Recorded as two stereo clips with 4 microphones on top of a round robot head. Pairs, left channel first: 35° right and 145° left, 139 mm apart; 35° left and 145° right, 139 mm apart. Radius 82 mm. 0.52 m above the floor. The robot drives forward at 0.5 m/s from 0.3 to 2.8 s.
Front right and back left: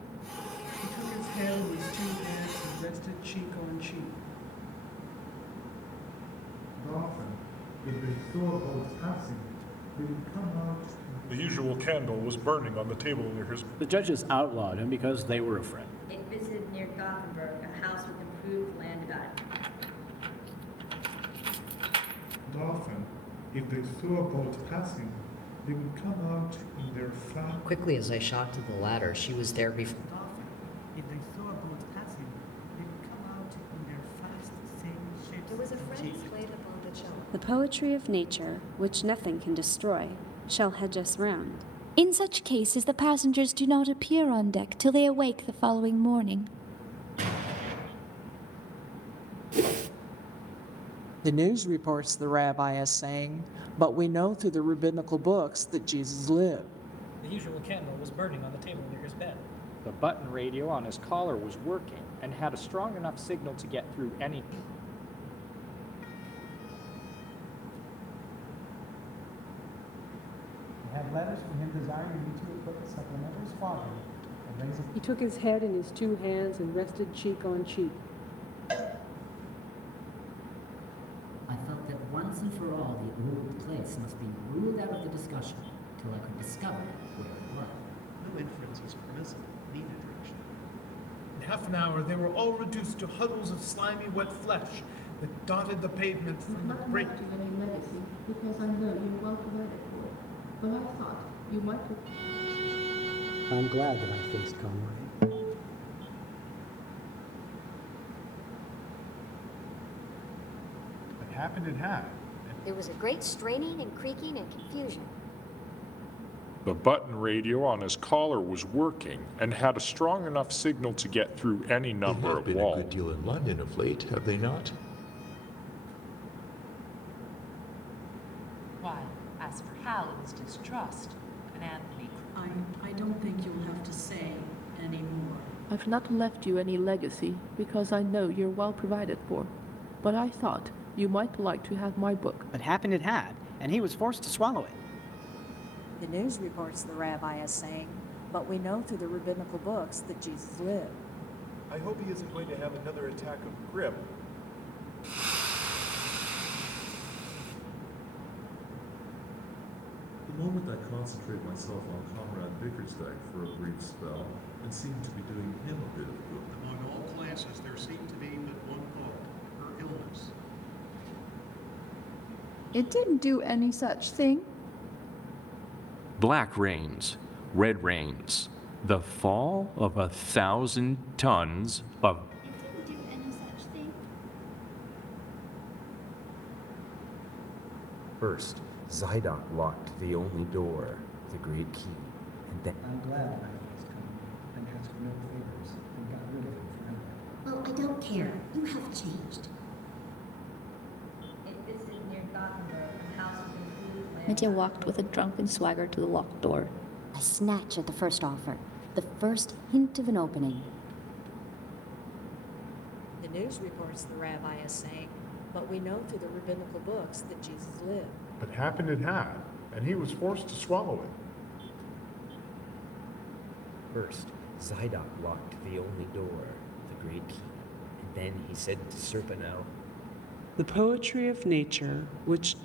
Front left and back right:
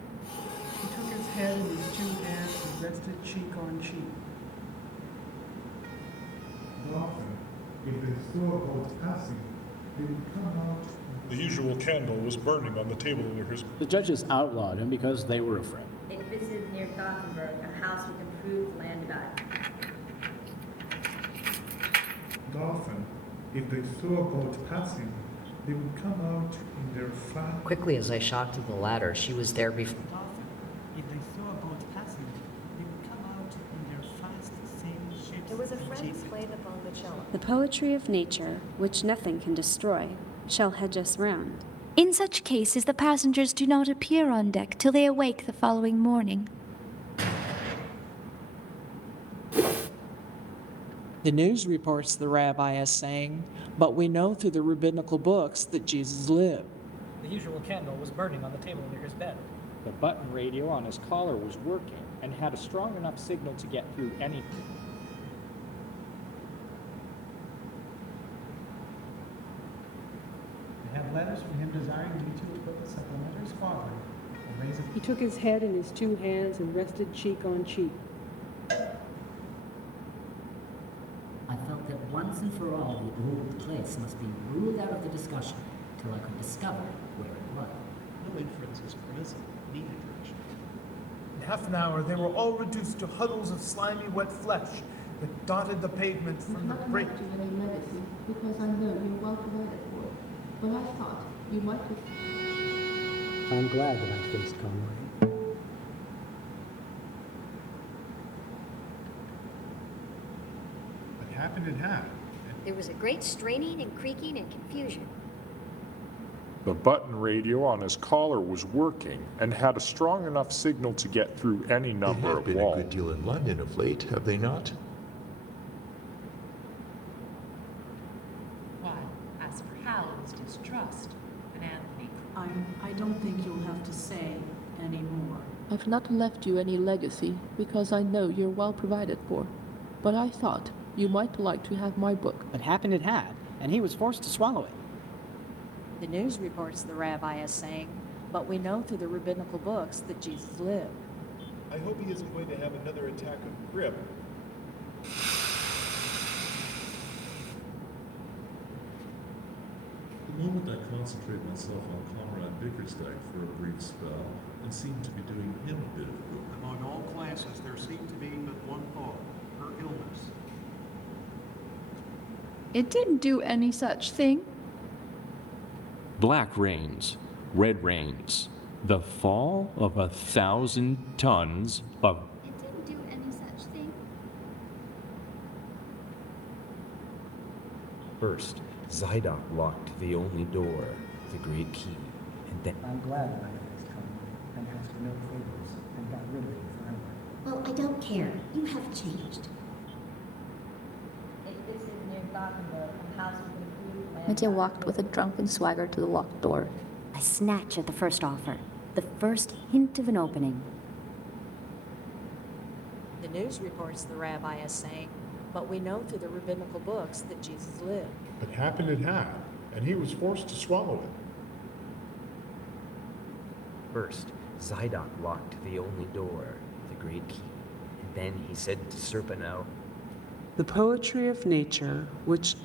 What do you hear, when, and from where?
0.8 s a woman speaking: 55° right, 4.5 m; by 4.2 s 70° right, 4 m
6.8 s a man speaking: 110° right, 8 m
11.3 s a man speaking: 70° left, 2.5 m
13.8 s a man speaking: 75° left, 1.5 m
16.1 s a woman speaking: 65° right, 8.5 m
19.4 s keys jangling: 160° right, 1.2 m
22.5 s a man speaking: 65° right, 9.5 m
27.6 s a man speaking: 45° right, 2.5 m
30.0 s a man speaking: 10° right, 5 m
35.5 s a woman speaking: 40° right, 3 m
37.3 s a woman speaking: straight behind, 1.0 m
42.0 s a woman speaking: 130° left, 0.7 m
47.2 s an explosion: 170° right, 9 m
49.5 s a whoosh: 140° left, 1.0 m
51.2 s a woman speaking: 160° right, 0.8 m
57.2 s a man speaking: 65° right, 3 m
59.9 s a man speaking: 55° left, 0.9 m
64.5 s a snare drum: 85° right, 8 m
70.8 s a man speaking: 145° right, 3 m
75.0 s a woman speaking: 10° left, 1.1 m
78.7 s a cowbell: 135° right, 4.5 m
81.5 s a man speaking: 175° left, 6.5 m
88.2 s a man speaking: 165° left, 8 m
91.4 s a man speaking: 35° right, 3.5 m
96.5 s a woman speaking: 25° right, 5 m
102.1 s a violin: 170° right, 3.5 m
103.5 s a man speaking: 90° left, 1.3 m
105.2 s a guitar: 175° right, 0.8 m
111.2 s a man speaking: 135° right, 3.5 m
112.7 s a woman speaking: 30° left, 1.7 m
116.7 s a man speaking: 120° right, 1.0 m
122.0 s a man speaking: 90° right, 2 m
128.8 s a woman speaking: 125° right, 4.5 m
132.3 s a woman speaking: 145° left, 6 m
135.7 s a woman speaking: 150° right, 0.7 m
142.5 s a man speaking: 125° right, 0.8 m
146.0 s a woman speaking: 75° right, 1.2 m
151.7 s a man speaking: 70° left, 2.5 m
155.0 s a splash: 135° right, 5.5 m
160.3 s a man speaking: 110° right, 6.5 m
166.5 s a man speaking: 140° left, 5.5 m
172.7 s a woman speaking: 60° right, 1.1 m
176.2 s a man speaking: 55° left, 0.8 m
182.4 s a woman speaking: 170° right, 4.5 m
188.2 s a man speaking: 80° left, 1.7 m
192.8 s a man speaking: 140° left, 4 m
197.4 s a woman speaking: 160° left, 6 m
201.4 s a woman speaking: 150° left, 4 m
204.3 s a woman speaking: 20° right, 1.2 m
207.1 s a woman speaking: 155° left, 1.2 m
213.2 s a woman speaking: 55° right, 1.8 m
218.4 s a man speaking: 115° right, 2.5 m
223.9 s a man speaking: 120° left, 2 m
230.6 s a woman speaking: 160° left, 1.2 m